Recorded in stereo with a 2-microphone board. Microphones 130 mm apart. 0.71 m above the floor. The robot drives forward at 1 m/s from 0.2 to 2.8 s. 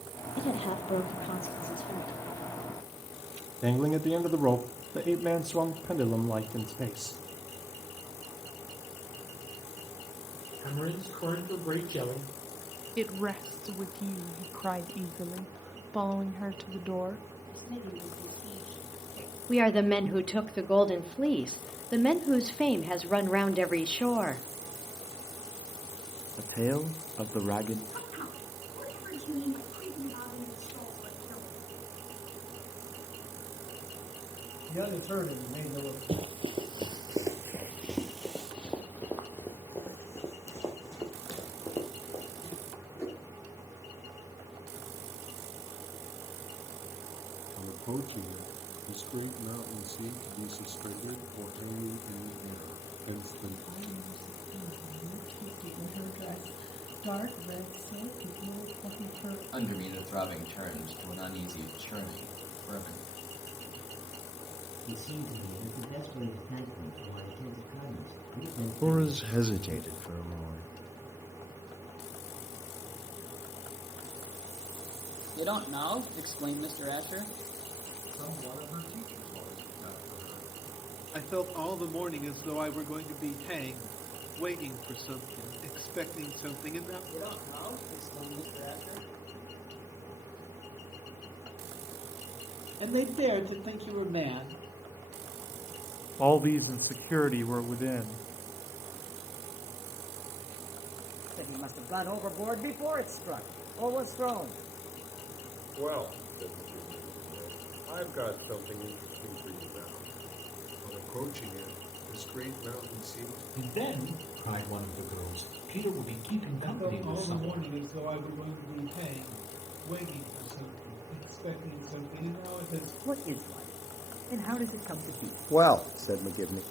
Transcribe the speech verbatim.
It had half-broken consequences for it. Dangling at the end of the rope, the ape-man swung pendulum-like in space. Cameron's current will break Jelly. It rests with you, he cried eagerly, following her to the door. We are the men who took the golden fleece, the men whose fame has run round every shore. The tale of the ragged... The others heard it and made no reply. On approaching it, this great mountain seemed to be suspended or hanging in the air. Hence the dark red silk with little fluffy fur. Under me the throbbing turns to an uneasy churning, fervent. It seemed to me that the best way to thank them for my attentive kindness. Horace hesitated for a moment. You don't know? Exclaimed Mister Asher. Some one of her teachers always got for her. I felt all the morning as though I were going to be hanged, waiting for something, expecting something, and now... You don't know? Exclaimed Mister Asher. And they dared to think you were mad. All these in security were within. Said he must have gone overboard before it struck, or was thrown. Well, said the I've got something interesting for you now. On approaching it, this great mountain seemed... And then, cried one of the girls, Peter will be keeping company with all someone. All the morning as though I were going to be hanged, waiting for something, expecting something, and now it has... What is life? And how does it come to be? Well, said McGivney,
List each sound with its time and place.
0.4 s a woman speaking: 45° left (ahead or behind), 1.2 m; by 2.2 s 35° left (ahead or behind), 1.6 m
3.6 s a man speaking: 5° right (ahead or behind), 0.9 m
10.6 s a man speaking: 35° left (ahead or behind), 2.5 m
13.0 s a woman speaking: 5° right (ahead or behind), 0.6 m
17.5 s a woman speaking: 10° left (ahead or behind), 5 m
19.5 s a woman speaking: 5° left (ahead or behind), 1.0 m
26.4 s a man speaking: 15° left (ahead or behind), 0.6 m
27.9 s a woman speaking: 65° left (ahead or behind), 6.5 m
34.7 s a man speaking: 20° left (ahead or behind), 3.5 m
36.1 s running footsteps: 50° right (ahead or behind), 1.0 m; by 42.6 s 25° left (ahead or behind), 3.5 m
43.0 s a whoosh: 20° left (ahead or behind), 3 m
47.6 s a man speaking: 50° right (ahead or behind), 1.0 m
53.7 s a woman speaking: 50° left (ahead or behind), 5.5 m
59.5 s a man speaking: 35° left (ahead or behind), 3.5 m
64.9 s a man speaking: 75° left (ahead or behind), 7 m
68.8 s a man speaking: 5° right (ahead or behind), 0.5 m
75.4 s a man speaking: 40° right (ahead or behind), 1.3 m
78.1 s a man speaking: 40° right (ahead or behind), 6 m
81.1 s a man speaking: 10° left (ahead or behind), 1.1 m
87.1 s a man speaking: 25° left (ahead or behind), 3 m
92.8 s a man speaking: 55° right (ahead or behind), 1.6 m
96.2 s a man speaking: 15° left (ahead or behind), 0.6 m
101.4 s a woman speaking: 25° right (ahead or behind), 1.1 m
105.8 s a man speaking: 15° right (ahead or behind), 2 m
110.8 s a man speaking: 5° left (ahead or behind), 2.5 m
113.5 s a man speaking: 65° left (ahead or behind), 2.5 m
116.6 s a man speaking: 50° right (ahead or behind), 3 m
123.0 s a man speaking: 20° right (ahead or behind), 1.1 m
125.5 s a man speaking: 25° left (ahead or behind), 0.5 m